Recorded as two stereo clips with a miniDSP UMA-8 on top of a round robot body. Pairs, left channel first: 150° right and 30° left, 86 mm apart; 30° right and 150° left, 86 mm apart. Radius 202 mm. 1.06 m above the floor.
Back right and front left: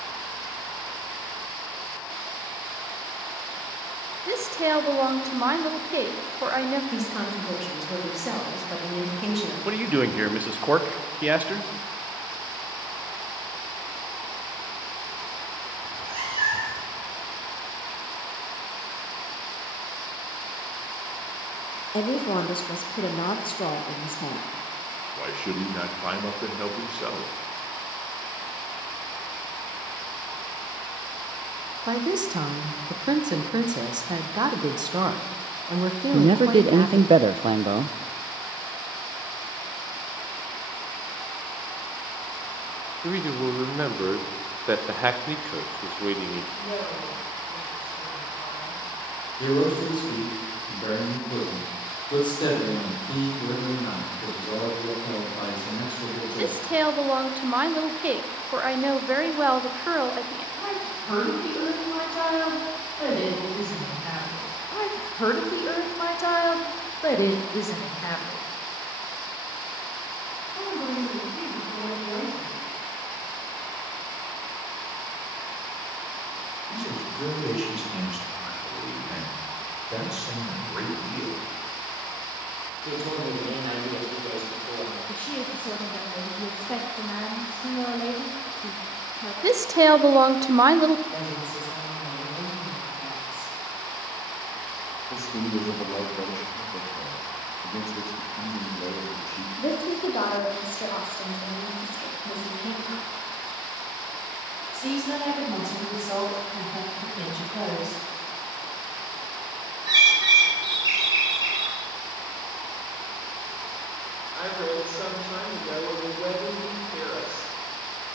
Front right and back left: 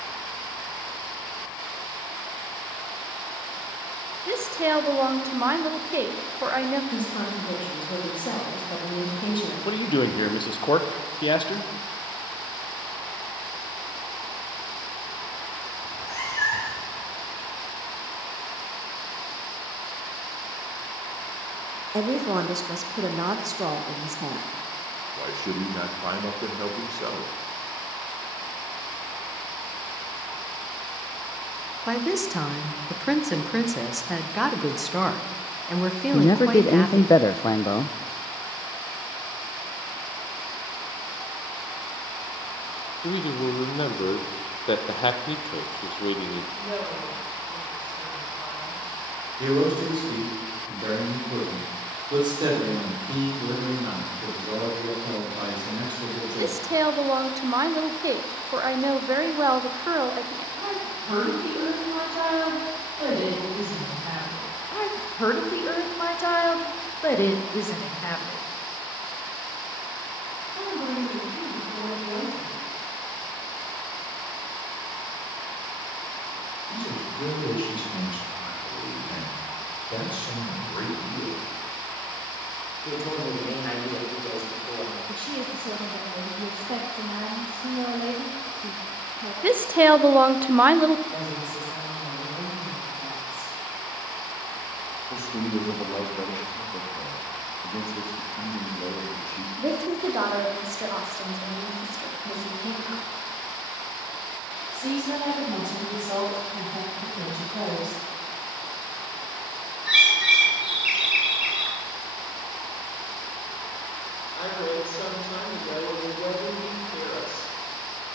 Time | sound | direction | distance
4.3 | a woman speaking | 90° left | 1.4 m
6.9 | a woman speaking | 55° right | 2.5 m
9.7 | a man speaking | 40° right | 1.4 m
15.8 | a cat meowing | 25° left | 3 m
21.9 | a woman speaking | 165° right | 1.1 m
25.2 | a man speaking | 110° left | 1.7 m
31.9 | a woman speaking | 60° left | 1.2 m
36.1 | a man speaking | 20° left | 0.5 m
43.0 | a man speaking | 35° right | 1.1 m
46.5 | a woman speaking | 135° right | 5.5 m
49.4 | a man speaking | 175° right | 4 m
56.4 | a woman speaking | 100° left | 1.1 m
60.5 | a woman speaking | 140° left | 7.5 m
64.7 | a woman speaking | 90° right | 1.8 m
70.5 | a woman speaking | 135° left | 7 m
76.7 | a man speaking | 50° right | 4 m
82.8 | a man speaking | 35° left | 3.5 m
85.1 | a woman speaking | 140° left | 2 m
89.4 | a woman speaking | 80° left | 0.8 m
91.1 | a woman speaking | 110° left | 5 m
95.1 | a man speaking | 90° right | 1.9 m
99.6 | a woman speaking | 165° right | 2.5 m
104.7 | a woman speaking | 115° left | 7 m
109.9 | a bird | 70° left | 0.7 m
114.3 | a woman speaking | 40° right | 4 m